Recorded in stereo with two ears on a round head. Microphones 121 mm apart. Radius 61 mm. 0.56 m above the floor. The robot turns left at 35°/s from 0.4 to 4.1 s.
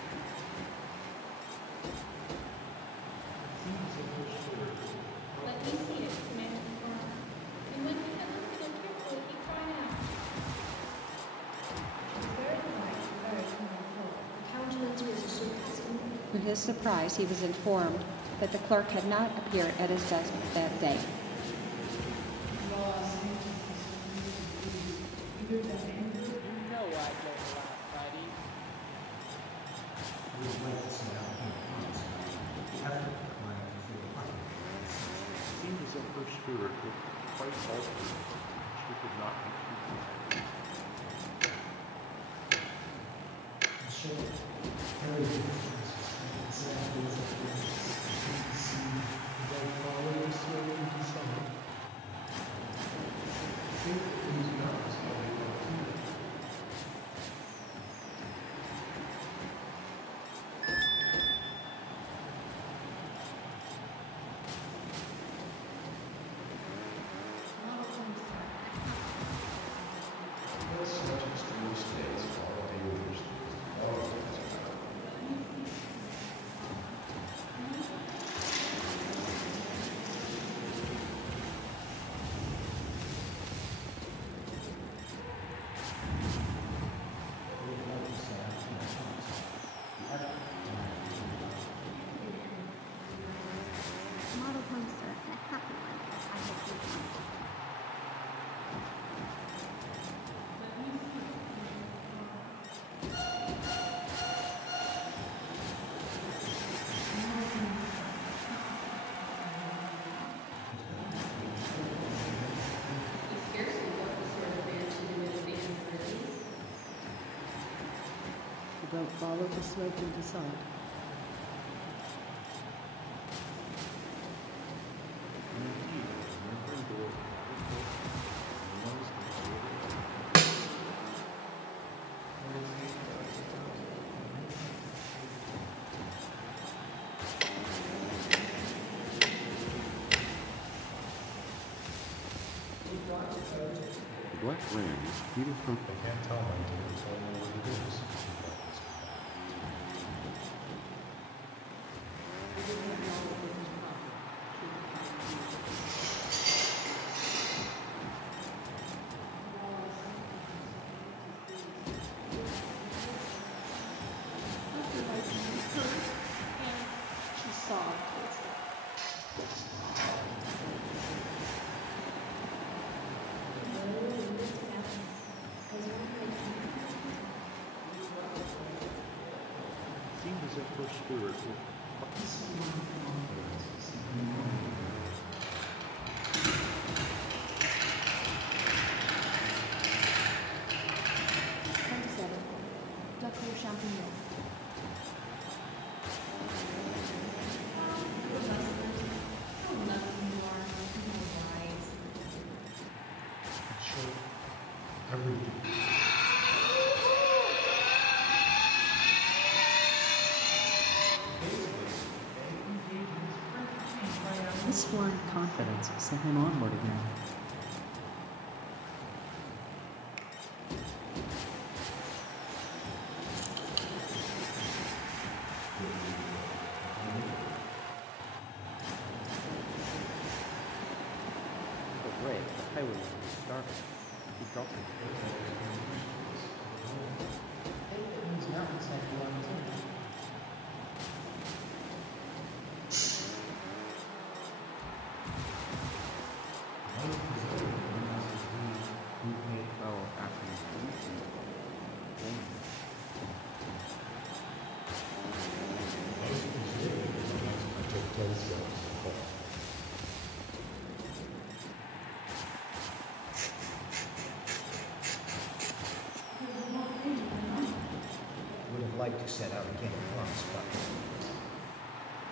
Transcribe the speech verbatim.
To his surprise, he was informed that the clerk had not appeared at his desk that day. You know I played a lot, buddy. It was White's now unconscious mind, the effort of trying to feel comfortable in the situation. It seemed as if her spirit had quite altered, and she could not be too contented. Sure, everything was exactly as it was. You can see as I followed the slope of the summer. I think things beyond this probably felt too. But such extreme states are dangerous because they always pass by. Let me see if I can get my phone. No one? It was White who snapped in a homicide. The effort of trying to feel comfortable. Thank you, and you know what's next? A model home, sir, and a happy one, as I hope you find. Let me see if I can get my phone. A model home, sir, and a happy one, as I hope you find. It's been on that page so long you don't believe it. You scarcely look the sort of man to do it if the end were thee. The boat followed the slope into sight. And indeed, at the northern door of agriculture, the noise and disorder abounded. And its nature, I suppose, is to keep new hunters entertained. Those rocks cut into the floor. The black ring, either from... I can't tell them until they tell me what it is, replied Mister Fenton. I did not know it was proper to reply to you this way. In all our sympathies in such hands as these, either by angels or by angels sent. After my being hurt, and she sobbed till it stopped. She rose and moved about the room, as one might dream of her painting. You look rather white and pale, Holden. It seemed as if her spirit had quite... This is why confidence is even more important. twenty-seven. Duck aux champignons. Ah, filibusters. How lucky you are, and how wise. In short, everything. Faceless, vague engagements are entertained by our... This blind confidence sent him onward again. What do you think? Have you anything? But Ray, the highwayman, was startled. He dropped the... But that is no use to us. He'll know it. Take it means nothing, Samuel Tim. Die neueste Geselle in der Masserie Bouquet fell after the policeman warned him. Most deserving Ramasse advertentia, said Hawk. There's more pain than number. Would have liked to set out again at once, but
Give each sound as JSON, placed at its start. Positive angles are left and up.
{"t": 3.5, "sound": "a man speaking", "side_deg": 60, "distance_m": 6.0}
{"t": 5.4, "sound": "a woman speaking", "side_deg": 50, "distance_m": 2.5}
{"t": 12.1, "sound": "a woman speaking", "side_deg": -55, "distance_m": 3.0}
{"t": 14.3, "sound": "a woman speaking", "side_deg": 35, "distance_m": 2.5}
{"t": 16.3, "sound": "a woman speaking", "side_deg": -30, "distance_m": 0.7}
{"t": 22.5, "sound": "a woman speaking", "side_deg": -60, "distance_m": 6.0}
{"t": 26.4, "sound": "a woman speaking", "side_deg": 35, "distance_m": 0.9}
{"t": 30.3, "sound": "a man speaking", "side_deg": 20, "distance_m": 4.5}
{"t": 35.5, "sound": "a man speaking", "side_deg": 15, "distance_m": 0.9}
{"t": 40.3, "sound": "ticking", "side_deg": -60, "distance_m": 0.7}
{"t": 43.8, "sound": "a man speaking", "side_deg": -50, "distance_m": 8.5}
{"t": 49.4, "sound": "a woman speaking", "side_deg": 0, "distance_m": 2.5}
{"t": 53.7, "sound": "a man speaking", "side_deg": -70, "distance_m": 4.0}
{"t": 60.6, "sound": "an alarm", "side_deg": -35, "distance_m": 1.9}
{"t": 67.5, "sound": "a woman speaking", "side_deg": -60, "distance_m": 3.0}
{"t": 70.7, "sound": "a man speaking", "side_deg": 75, "distance_m": 4.0}
{"t": 75.0, "sound": "a woman speaking", "side_deg": 5, "distance_m": 4.0}
{"t": 78.1, "sound": "crumpling", "side_deg": 25, "distance_m": 6.5}
{"t": 81.9, "sound": "a bird", "side_deg": -70, "distance_m": 6.5}
{"t": 87.6, "sound": "a man speaking", "side_deg": 35, "distance_m": 3.0}
{"t": 92.0, "sound": "a woman speaking", "side_deg": -70, "distance_m": 4.5}
{"t": 94.3, "sound": "a woman speaking", "side_deg": 20, "distance_m": 0.6}
{"t": 100.6, "sound": "a woman speaking", "side_deg": -65, "distance_m": 5.5}
{"t": 103.1, "sound": "an alarm clock", "side_deg": 25, "distance_m": 2.5}
{"t": 107.1, "sound": "a woman speaking", "side_deg": 20, "distance_m": 7.0}
{"t": 110.7, "sound": "a man speaking", "side_deg": -70, "distance_m": 4.0}
{"t": 113.3, "sound": "a woman speaking", "side_deg": -80, "distance_m": 8.0}
{"t": 118.8, "sound": "a woman speaking", "side_deg": -20, "distance_m": 0.8}
{"t": 125.5, "sound": "a man speaking", "side_deg": -40, "distance_m": 1.2}
{"t": 130.3, "sound": "a snare drum", "side_deg": -70, "distance_m": 0.7}
{"t": 132.4, "sound": "a man speaking", "side_deg": -10, "distance_m": 2.5}
{"t": 137.4, "sound": "ticking", "side_deg": -5, "distance_m": 0.6}
{"t": 142.8, "sound": "a man speaking", "side_deg": -65, "distance_m": 4.0}
{"t": 144.3, "sound": "a man speaking", "side_deg": 15, "distance_m": 0.6}
{"t": 145.9, "sound": "a man speaking", "side_deg": 35, "distance_m": 2.5}
{"t": 152.5, "sound": "a woman speaking", "side_deg": -45, "distance_m": 1.5}
{"t": 155.7, "sound": "dishes clattering", "side_deg": -85, "distance_m": 7.5}
{"t": 159.4, "sound": "a woman speaking", "side_deg": -50, "distance_m": 1.7}
{"t": 164.7, "sound": "a woman speaking", "side_deg": -40, "distance_m": 0.9}
{"t": 169.0, "sound": "a toilet flushing", "side_deg": -70, "distance_m": 0.6}
{"t": 173.5, "sound": "a woman speaking", "side_deg": -55, "distance_m": 2.5}
{"t": 177.8, "sound": "a man speaking", "side_deg": 75, "distance_m": 5.0}
{"t": 180.1, "sound": "a man speaking", "side_deg": -10, "distance_m": 0.7}
{"t": 182.2, "sound": "a man speaking", "side_deg": -55, "distance_m": 5.5}
{"t": 185.3, "sound": "typing on a keyboard", "side_deg": -30, "distance_m": 3.5}
{"t": 191.9, "sound": "a woman speaking", "side_deg": -20, "distance_m": 1.1}
{"t": 197.7, "sound": "a woman speaking", "side_deg": -75, "distance_m": 3.5}
{"t": 203.7, "sound": "a man speaking", "side_deg": -10, "distance_m": 2.5}
{"t": 205.6, "sound": "a splash", "side_deg": 65, "distance_m": 0.7}
{"t": 211.3, "sound": "a man speaking", "side_deg": -40, "distance_m": 2.5}
{"t": 212.7, "sound": "a woman speaking", "side_deg": 10, "distance_m": 3.5}
{"t": 214.7, "sound": "a man speaking", "side_deg": -30, "distance_m": 0.8}
{"t": 220.2, "sound": "a finger snap", "side_deg": -35, "distance_m": 0.9}
{"t": 223.4, "sound": "keys jangling", "side_deg": -20, "distance_m": 0.7}
{"t": 225.7, "sound": "a man speaking", "side_deg": 40, "distance_m": 3.5}
{"t": 232.0, "sound": "a man speaking", "side_deg": 20, "distance_m": 0.6}
{"t": 235.0, "sound": "a man speaking", "side_deg": -70, "distance_m": 7.5}
{"t": 237.8, "sound": "a man speaking", "side_deg": 30, "distance_m": 3.5}
{"t": 242.9, "sound": "a hiss", "side_deg": -25, "distance_m": 1.0}
{"t": 246.8, "sound": "a man speaking", "side_deg": -20, "distance_m": 4.0}
{"t": 249.7, "sound": "a man speaking", "side_deg": 15, "distance_m": 0.6}
{"t": 256.1, "sound": "a man speaking", "side_deg": 65, "distance_m": 2.0}
{"t": 257.8, "sound": "a man speaking", "side_deg": -35, "distance_m": 1.7}
{"t": 263.3, "sound": "scissors", "side_deg": -65, "distance_m": 0.8}
{"t": 266.3, "sound": "a woman speaking", "side_deg": -80, "distance_m": 6.5}
{"t": 268.7, "sound": "a man speaking", "side_deg": 10, "distance_m": 2.0}
{"t": 270.7, "sound": "a squeak", "side_deg": -85, "distance_m": 7.0}